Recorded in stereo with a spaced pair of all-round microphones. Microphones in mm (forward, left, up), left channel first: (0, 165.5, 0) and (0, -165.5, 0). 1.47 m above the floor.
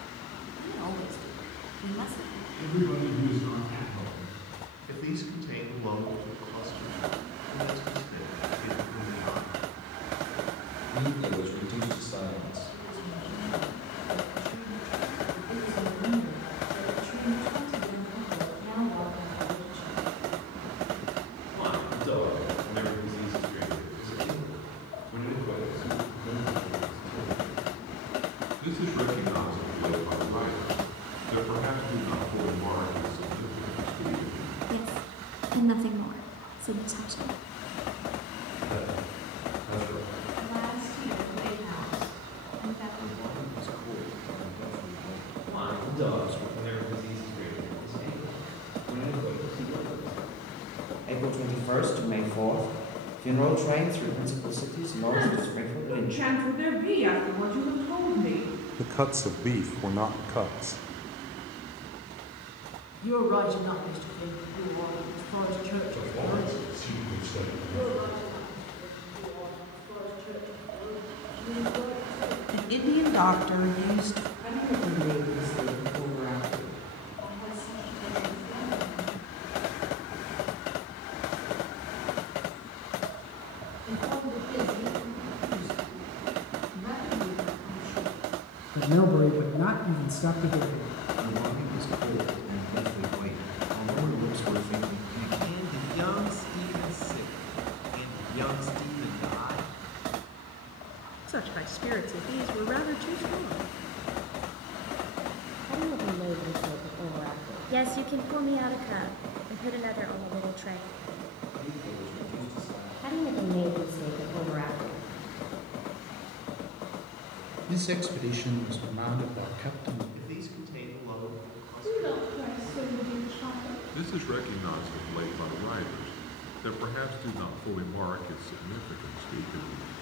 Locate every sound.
0.6 s a woman speaking: 70° left (ahead or behind), 1.4 m
2.5 s a man speaking: 70° left (ahead or behind), 4 m
4.9 s a man speaking: 85° left, 1.9 m
10.9 s a man speaking: 15° left (ahead or behind), 3 m
12.7 s a woman speaking: 45° right (ahead or behind), 3 m
15.5 s a woman speaking: 50° left (ahead or behind), 5.5 m
21.5 s a man speaking: 40° left (ahead or behind), 3.5 m
26.1 s a man speaking: 25° left (ahead or behind), 3 m
28.6 s a man speaking: 85° right, 1.6 m
34.7 s a woman speaking: 45° right (ahead or behind), 0.6 m
38.7 s a man speaking: 35° left (ahead or behind), 4 m
40.4 s a woman speaking: 85° right, 3.5 m
43.0 s a man speaking: 15° left (ahead or behind), 1.7 m
45.5 s a man speaking: 25° right (ahead or behind), 3 m
51.1 s a man speaking: 20° left (ahead or behind), 1.9 m
55.0 s a woman speaking: 25° right (ahead or behind), 1.8 m
58.8 s a man speaking: 10° right (ahead or behind), 0.7 m
63.0 s a woman speaking: 55° left (ahead or behind), 1.8 m
65.9 s a man speaking: 25° left (ahead or behind), 4.5 m
67.7 s a woman speaking: 10° right (ahead or behind), 5 m
72.5 s a woman speaking: 85° left, 1.1 m
74.4 s a woman speaking: centre (ahead or behind), 4 m
77.2 s a woman speaking: 20° left (ahead or behind), 4.5 m
83.8 s a man speaking: 5° right (ahead or behind), 4.5 m
88.8 s a man speaking: 55° left (ahead or behind), 0.8 m
91.2 s a man speaking: 65° right (ahead or behind), 1.7 m
95.4 s a man speaking: 50° left (ahead or behind), 1.2 m
101.3 s a woman speaking: 40° left (ahead or behind), 0.8 m
105.7 s a woman speaking: 10° right (ahead or behind), 0.8 m
107.7 s a woman speaking: 35° right (ahead or behind), 0.6 m
111.5 s a man speaking: 25° left (ahead or behind), 5 m
113.0 s a woman speaking: 5° left (ahead or behind), 1.4 m
117.7 s a man speaking: 30° right (ahead or behind), 1.1 m
120.2 s a man speaking: 65° right (ahead or behind), 1.9 m
121.8 s a woman speaking: 5° left (ahead or behind), 2.5 m
123.9 s a man speaking: 45° left (ahead or behind), 0.9 m